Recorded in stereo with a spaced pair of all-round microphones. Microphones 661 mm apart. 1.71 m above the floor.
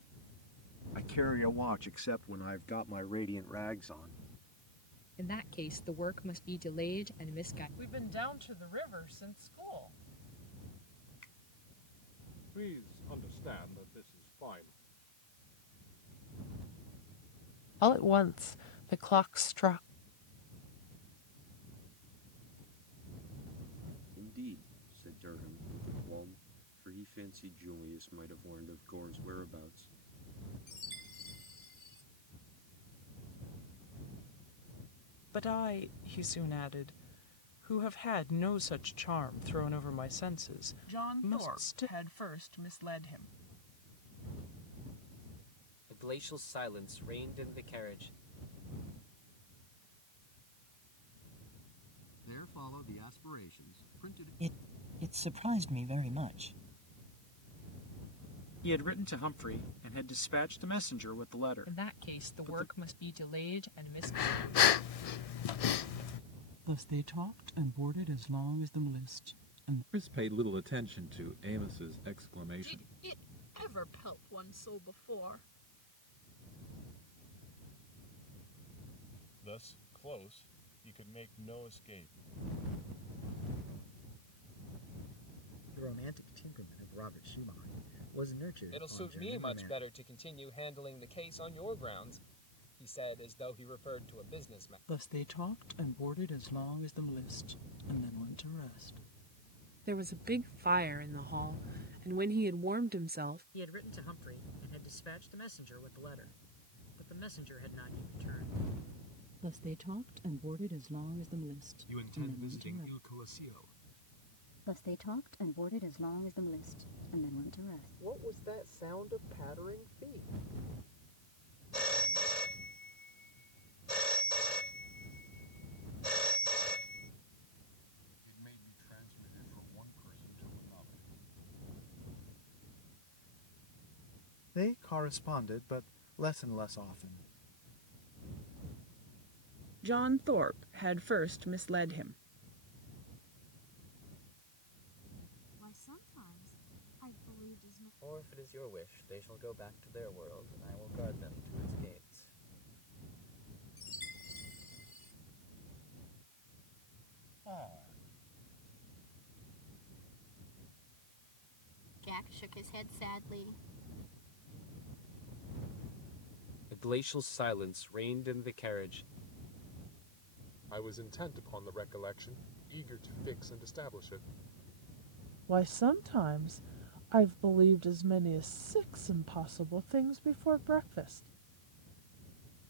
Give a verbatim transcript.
I carry a watch except when I've got my radiant rags on. In that case, the work must be delayed and misguided. We've been down to the river since school. Please understand that this is fine. All at once, the clock struck. Indeed, said Durham with a qualm, for he fancied Julius might have learned of Gore's whereabouts. But I, he soon added, who have had no such charm thrown over my senses, John Thorpe st- had first misled him. A glacial silence reigned in the carriage. There followed the aspirations, printed... It, it surprised me very much. He had written to Humphrey, and had dispatched a messenger with the letter. In that case, the but work the... must be delayed and misguided. Thus they talked and boarded as long as the list. And Chris paid little attention to Amos's exclamation. Did it ever pelt one so before? Thus close, he could make no escape. The romantic temperament of Robert Schumann was nurtured. It'll suit me much better to continue handling the case on your grounds, he said, as though he referred to a business matter. Thus they talked and boarded as long as the list, and then went to rest. There was a big fire in the hall, and when he had warmed himself, he had written to Humphrey and had dispatched a messenger with the letter, but the messenger had not yet returned. Thus they talked and boarded as long as the list. You intend visiting Il Colosseo? Thus they talked and boarded as long as the list, and then went to rest. What was that sound of pattering feet? It may be transmitted from one person to another. They corresponded, but less and less often. John Thorpe had first misled him. Why, sometimes I've believed as much. Or if it is your wish, they shall go back to their world, and I will guard them to its gates. Ah. Jack shook his head sadly. A glacial silence reigned in the carriage. I was intent upon the recollection, eager to fix and establish it. Why, sometimes I've believed as many as six impossible things before breakfast.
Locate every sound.
0.9 s a man speaking: 40° left (ahead or behind); by 4.2 s centre (ahead or behind)
5.2 s a woman speaking: 10° left (ahead or behind)
7.8 s a woman speaking: 40° left (ahead or behind)
11.2 s a finger snap: 80° left
12.6 s a man speaking: 85° left
17.8 s a woman speaking: 50° left (ahead or behind)
24.2 s a man speaking: 20° right (ahead or behind)
30.7 s a chime: 60° left (ahead or behind)
35.3 s a woman speaking: 55° left (ahead or behind)
40.9 s a woman speaking: 55° left (ahead or behind)
45.9 s a man speaking: 70° left (ahead or behind)
52.2 s a man speaking: 30° left (ahead or behind)
54.4 s a man speaking: 10° right (ahead or behind)
58.6 s a man speaking: 25° left (ahead or behind)
61.7 s a woman speaking: 40° left (ahead or behind)
64.0 s breathing: 60° left (ahead or behind)
66.7 s a woman speaking: 35° right (ahead or behind)
69.9 s a man speaking: 15° right (ahead or behind)
72.6 s a woman speaking: 25° left (ahead or behind)
79.4 s a man speaking: 10° left (ahead or behind)
85.8 s a man speaking: 60° left (ahead or behind)
88.7 s a man speaking: 10° left (ahead or behind)
94.9 s a woman speaking: 60° left (ahead or behind)
99.9 s a woman speaking: 15° right (ahead or behind)
103.5 s a man speaking: 65° left (ahead or behind)
109.4 s a woman speaking: 10° right (ahead or behind)
111.9 s a man speaking: 70° left (ahead or behind)
114.7 s a woman speaking: 45° left (ahead or behind)
118.0 s a woman speaking: 85° left
121.7 s a phone ringing: 65° left (ahead or behind)
128.2 s a man speaking: 70° left (ahead or behind)
134.6 s a man speaking: 70° left (ahead or behind)
139.8 s a woman speaking: 20° right (ahead or behind)
145.6 s a woman speaking: 30° left (ahead or behind)
148.0 s a man speaking: 5° left (ahead or behind)
153.8 s a chime: 70° left (ahead or behind)
157.4 s a man speaking: 45° left (ahead or behind)
162.0 s a woman speaking: 80° left
166.7 s a man speaking: 75° left (ahead or behind)
170.7 s a man speaking: 5° left (ahead or behind)
175.5 s a woman speaking: 45° right (ahead or behind)